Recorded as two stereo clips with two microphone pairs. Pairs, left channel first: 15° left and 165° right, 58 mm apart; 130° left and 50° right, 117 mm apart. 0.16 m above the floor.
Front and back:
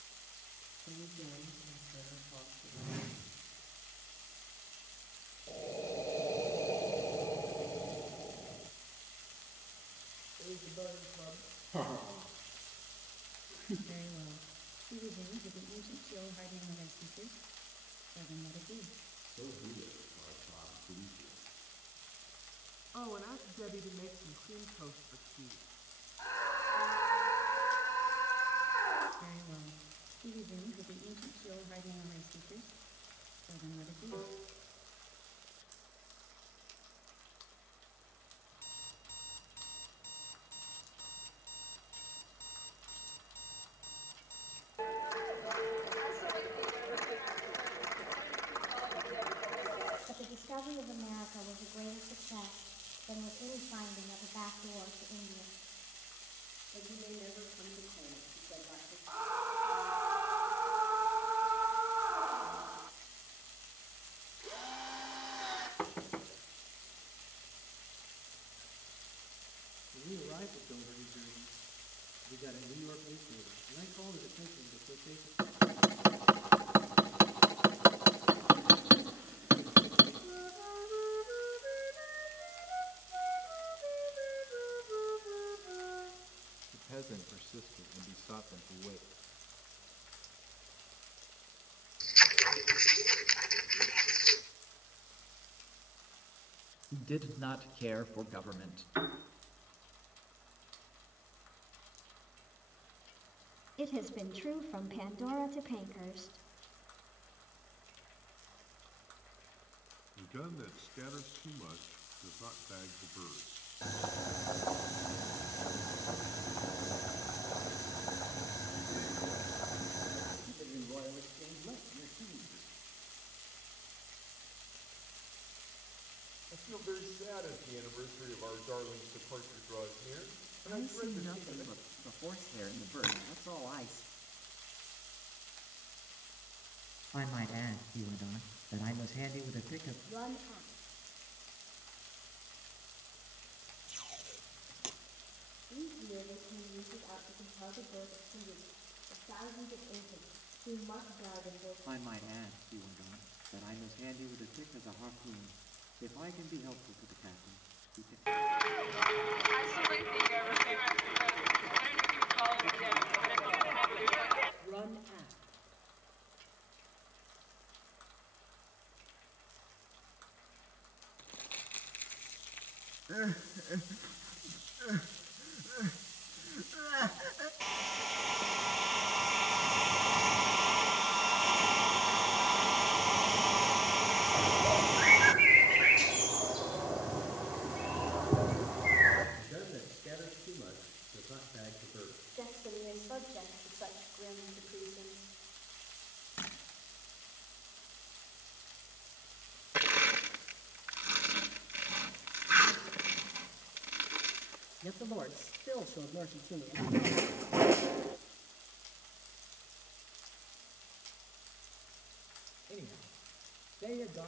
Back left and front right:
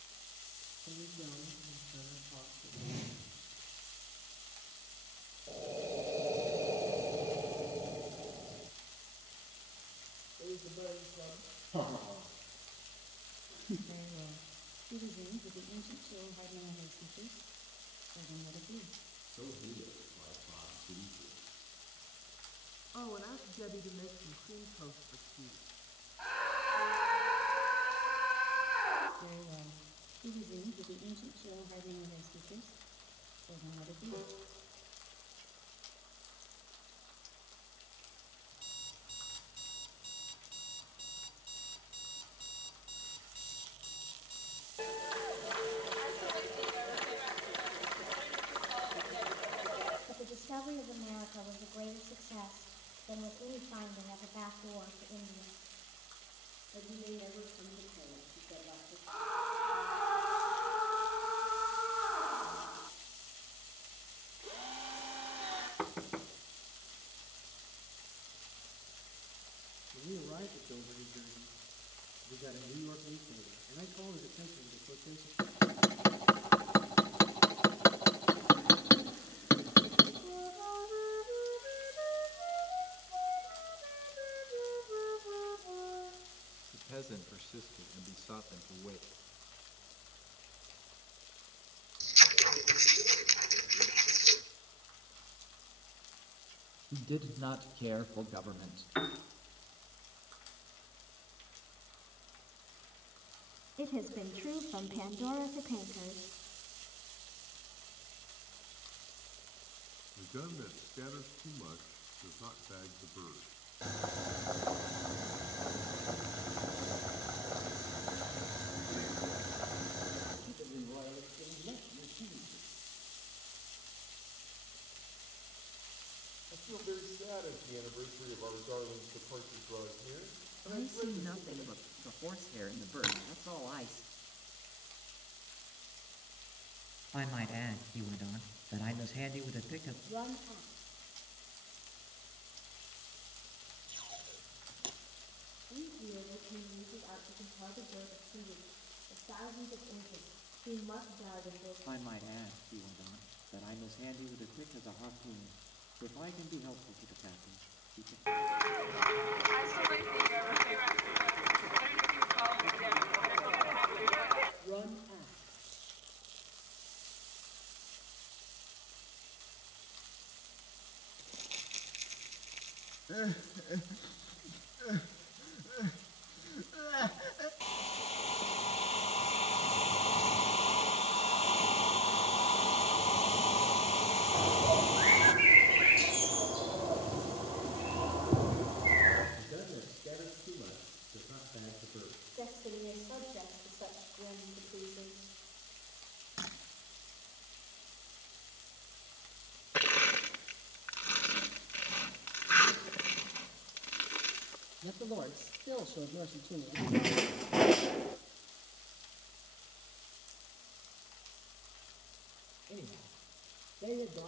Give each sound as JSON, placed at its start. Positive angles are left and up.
{"t": 0.9, "sound": "a woman speaking", "azimuth_deg": -30, "distance_m": 7.5}
{"t": 2.7, "sound": "a whoosh", "azimuth_deg": -55, "distance_m": 3.5}
{"t": 5.5, "sound": "breathing", "azimuth_deg": 5, "distance_m": 0.7}
{"t": 10.4, "sound": "a woman speaking", "azimuth_deg": -50, "distance_m": 4.5}
{"t": 11.7, "sound": "laughter", "azimuth_deg": -85, "distance_m": 3.0}
{"t": 13.9, "sound": "a woman speaking", "azimuth_deg": -65, "distance_m": 3.0}
{"t": 19.2, "sound": "a man speaking", "azimuth_deg": 15, "distance_m": 6.0}
{"t": 22.9, "sound": "a woman speaking", "azimuth_deg": 85, "distance_m": 1.9}
{"t": 26.2, "sound": "a scream", "azimuth_deg": 35, "distance_m": 2.5}
{"t": 29.2, "sound": "a woman speaking", "azimuth_deg": -55, "distance_m": 3.5}
{"t": 34.1, "sound": "a piano", "azimuth_deg": -15, "distance_m": 8.5}
{"t": 38.5, "sound": "an alarm clock", "azimuth_deg": -20, "distance_m": 1.2}
{"t": 44.8, "sound": "a clap", "azimuth_deg": -10, "distance_m": 3.5}
{"t": 50.1, "sound": "a woman speaking", "azimuth_deg": -30, "distance_m": 4.5}
{"t": 56.7, "sound": "a woman speaking", "azimuth_deg": -75, "distance_m": 9.5}
{"t": 59.1, "sound": "a scream", "azimuth_deg": -135, "distance_m": 1.6}
{"t": 64.4, "sound": "a drill", "azimuth_deg": -75, "distance_m": 5.0}
{"t": 65.8, "sound": "knocking", "azimuth_deg": 30, "distance_m": 0.8}
{"t": 69.9, "sound": "a man speaking", "azimuth_deg": -10, "distance_m": 2.5}
{"t": 75.4, "sound": "hammering", "azimuth_deg": -165, "distance_m": 1.1}
{"t": 80.2, "sound": "a flute", "azimuth_deg": -105, "distance_m": 3.0}
{"t": 86.7, "sound": "a man speaking", "azimuth_deg": 40, "distance_m": 1.1}
{"t": 92.0, "sound": "scissors", "azimuth_deg": -60, "distance_m": 0.7}
{"t": 96.9, "sound": "a man speaking", "azimuth_deg": -50, "distance_m": 1.7}
{"t": 99.0, "sound": "a piano", "azimuth_deg": -145, "distance_m": 1.8}
{"t": 103.8, "sound": "a woman speaking", "azimuth_deg": -85, "distance_m": 1.1}
{"t": 110.2, "sound": "a man speaking", "azimuth_deg": -75, "distance_m": 1.3}
{"t": 113.8, "sound": "boiling", "azimuth_deg": 10, "distance_m": 6.0}
{"t": 120.5, "sound": "a man speaking", "azimuth_deg": -70, "distance_m": 9.0}
{"t": 126.5, "sound": "a man speaking", "azimuth_deg": -90, "distance_m": 6.0}
{"t": 130.7, "sound": "a man speaking", "azimuth_deg": 25, "distance_m": 1.6}
{"t": 133.0, "sound": "a camera shutter", "azimuth_deg": 50, "distance_m": 2.0}
{"t": 137.1, "sound": "a man speaking", "azimuth_deg": 45, "distance_m": 2.0}
{"t": 140.1, "sound": "a woman speaking", "azimuth_deg": -75, "distance_m": 6.0}
{"t": 143.9, "sound": "tape being pulled", "azimuth_deg": -90, "distance_m": 1.4}
{"t": 145.7, "sound": "a woman speaking", "azimuth_deg": -5, "distance_m": 5.5}
{"t": 151.8, "sound": "a man speaking", "azimuth_deg": 175, "distance_m": 1.7}
{"t": 158.3, "sound": "a clap", "azimuth_deg": -40, "distance_m": 0.9}
{"t": 164.6, "sound": "a woman speaking", "azimuth_deg": -100, "distance_m": 3.5}
{"t": 171.2, "sound": "crumpling", "azimuth_deg": -45, "distance_m": 1.1}
{"t": 173.1, "sound": "crying", "azimuth_deg": 180, "distance_m": 0.9}
{"t": 177.6, "sound": "a hair dryer", "azimuth_deg": 105, "distance_m": 0.6}
{"t": 184.3, "sound": "a bird", "azimuth_deg": -90, "distance_m": 5.5}
{"t": 189.3, "sound": "a man speaking", "azimuth_deg": -95, "distance_m": 8.5}
{"t": 192.3, "sound": "a woman speaking", "azimuth_deg": -85, "distance_m": 7.5}
{"t": 196.4, "sound": "a camera shutter", "azimuth_deg": -5, "distance_m": 1.9}
{"t": 199.7, "sound": "crushing", "azimuth_deg": -165, "distance_m": 2.0}
{"t": 204.8, "sound": "a man speaking", "azimuth_deg": -20, "distance_m": 2.0}
{"t": 206.8, "sound": "a splash", "azimuth_deg": -130, "distance_m": 0.7}
{"t": 212.7, "sound": "a man speaking", "azimuth_deg": -60, "distance_m": 2.5}